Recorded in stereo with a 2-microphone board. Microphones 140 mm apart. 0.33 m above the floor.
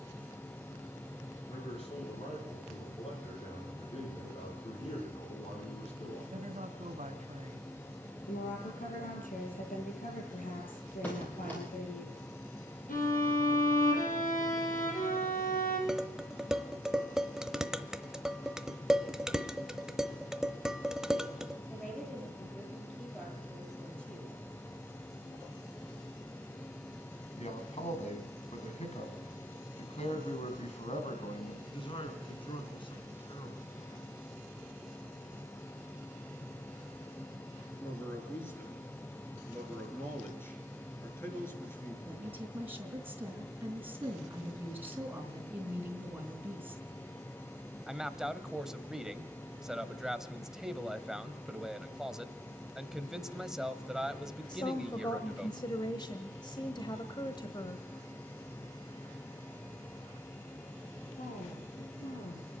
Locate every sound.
1.5 s a man speaking: 45° left (ahead or behind), 10 m
6.3 s a man speaking: 60° right (ahead or behind), 2.0 m
8.3 s a woman speaking: 80° left, 7.5 m
11.0 s a squeak: 10° left (ahead or behind), 6 m
12.9 s a violin: 80° left, 7 m
15.9 s dishes clattering: 5° right (ahead or behind), 1.0 m
21.7 s a woman speaking: 5° left (ahead or behind), 10 m
27.4 s a man speaking: 55° left (ahead or behind), 3.5 m
31.6 s a man speaking: 40° left (ahead or behind), 3.5 m
37.8 s a man speaking: 15° left (ahead or behind), 5 m
42.0 s a woman speaking: 15° right (ahead or behind), 4 m
47.9 s a man speaking: 5° right (ahead or behind), 1.3 m
54.5 s a woman speaking: 35° left (ahead or behind), 1.2 m
61.2 s a woman speaking: 70° left (ahead or behind), 6.5 m